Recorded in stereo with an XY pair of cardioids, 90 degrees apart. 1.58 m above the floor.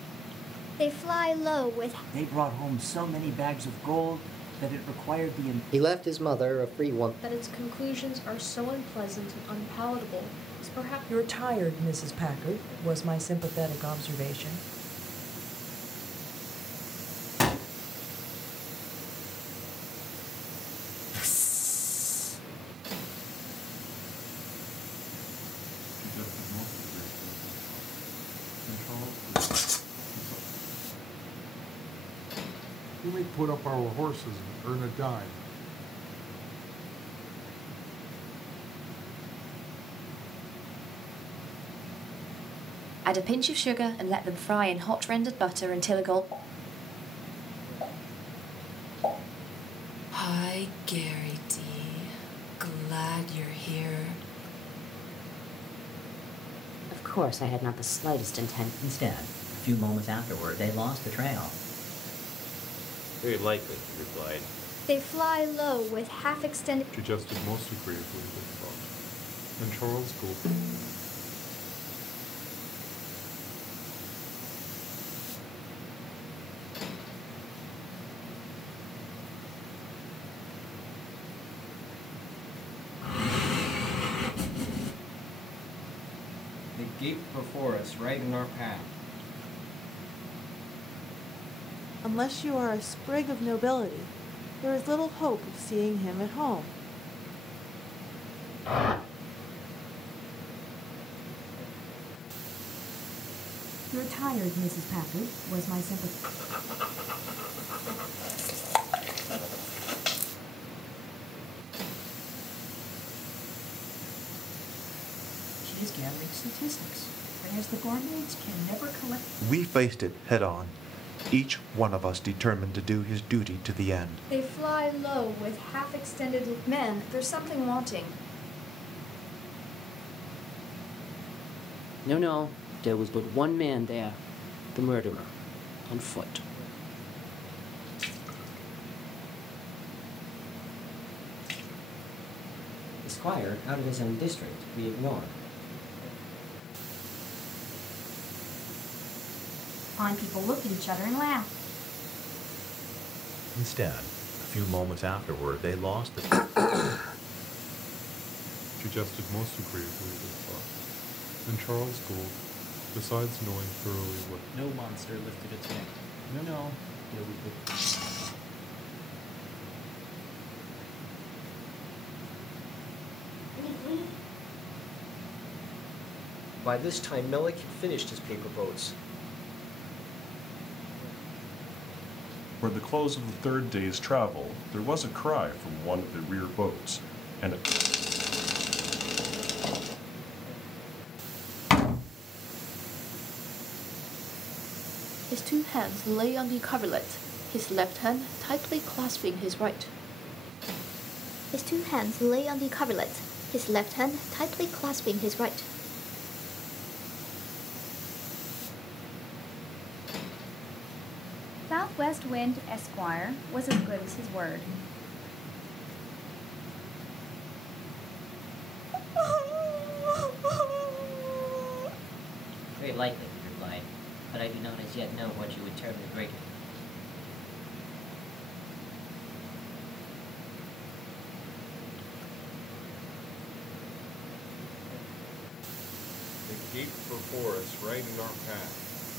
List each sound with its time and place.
0.8 s a woman speaking: 45° left, 0.8 m; by 2.0 s 20° right, 0.6 m
2.1 s a man speaking: 65° right, 0.6 m
5.7 s a man speaking: 40° right, 0.5 m
7.2 s a woman speaking: 65° left, 1.1 m
11.1 s a woman speaking: 35° right, 0.7 m
17.4 s a gunshot: 30° left, 0.8 m
21.1 s a hiss: 55° left, 0.6 m
26.0 s a man speaking: 60° left, 1.3 m
29.4 s writing: 65° left, 1.1 m
33.0 s a man speaking: 55° right, 0.7 m
43.0 s a woman speaking: 55° right, 0.6 m
46.3 s a pop: 70° left, 1.4 m
50.1 s a woman speaking: 70° left, 1.0 m
56.9 s a woman speaking: 65° left, 0.7 m
58.8 s a man speaking: 65° left, 1.1 m
63.2 s a man speaking: 65° left, 0.8 m
64.9 s a woman speaking: 45° left, 0.7 m
66.9 s a man speaking: 65° left, 0.8 m
70.5 s a snare drum: 70° left, 1.7 m
83.0 s breathing: 70° left, 1.7 m
86.8 s a man speaking: 70° left, 1.4 m
92.0 s a woman speaking: 25° left, 0.5 m
98.7 s a whoosh: 60° left, 1.0 m
103.9 s a woman speaking: 35° right, 0.8 m
106.2 s breathing: 50° left, 0.8 m
115.6 s a man speaking: 55° left, 1.1 m
119.4 s a man speaking: 55° right, 0.5 m
124.3 s a woman speaking: 65° left, 1.1 m
126.7 s a woman speaking: 65° left, 1.1 m
132.1 s a woman speaking: 60° left, 0.5 m
138.0 s a splash: 60° left, 0.9 m
143.1 s a man speaking: 70° left, 1.2 m
150.0 s a woman speaking: 70° left, 1.4 m
153.6 s a man speaking: 40° right, 0.6 m
156.3 s throat clearing: 30° left, 0.5 m
158.8 s a man speaking: 5° right, 0.5 m
164.5 s a man speaking: 45° left, 0.9 m
166.3 s a woman speaking: 5° right, 0.7 m
167.7 s a camera shutter: 70° left, 1.7 m
173.6 s a child speaking: 70° left, 1.0 m
176.6 s a man speaking: 60° left, 0.9 m
182.6 s a man speaking: 35° left, 0.7 m
187.7 s frying: 60° left, 1.1 m
191.7 s a door slam: 65° left, 1.4 m
195.3 s a woman speaking: 55° right, 0.6 m
201.5 s a woman speaking: 25° left, 0.5 m
211.7 s a woman speaking: 20° left, 0.7 m
213.7 s a sliding door: 65° left, 1.5 m
218.9 s crying: 35° right, 0.7 m
222.8 s a man speaking: 70° left, 1.4 m
236.5 s a man speaking: 65° left, 0.9 m